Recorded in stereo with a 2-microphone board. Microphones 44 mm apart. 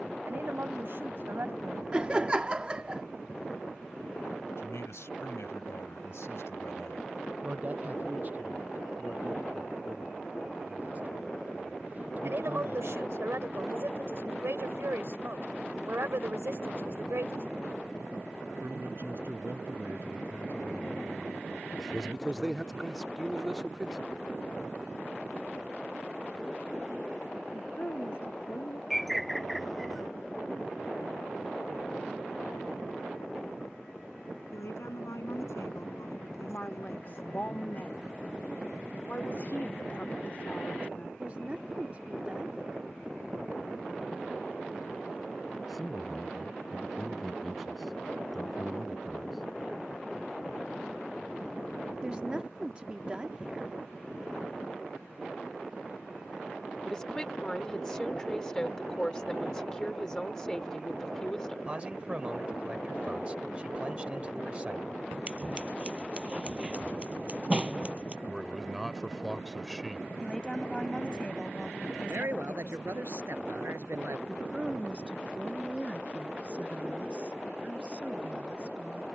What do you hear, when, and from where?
0.2 s a woman speaking: 50° right (ahead or behind)
1.9 s laughter: 25° right (ahead or behind)
4.6 s a man speaking: 70° left (ahead or behind)
7.4 s a man speaking: 35° right (ahead or behind)
12.2 s a woman speaking: 65° right (ahead or behind)
18.6 s a man speaking: 60° right (ahead or behind)
21.8 s a man speaking: centre (ahead or behind)
27.6 s a woman speaking: 55° left (ahead or behind)
28.9 s a bird: centre (ahead or behind)
34.5 s a woman speaking: 80° left
36.5 s a woman speaking: 40° left (ahead or behind)
41.2 s a woman speaking: 30° right (ahead or behind)
45.7 s a man speaking: centre (ahead or behind)
52.0 s a woman speaking: 20° right (ahead or behind)
56.9 s a woman speaking: 15° left (ahead or behind)
61.6 s a man speaking: 25° right (ahead or behind)
65.3 s scissors: 25° right (ahead or behind)
68.3 s a man speaking: centre (ahead or behind)
70.2 s a woman speaking: 20° left (ahead or behind)
71.8 s a man speaking: 55° right (ahead or behind)
74.3 s a woman speaking: 20° right (ahead or behind)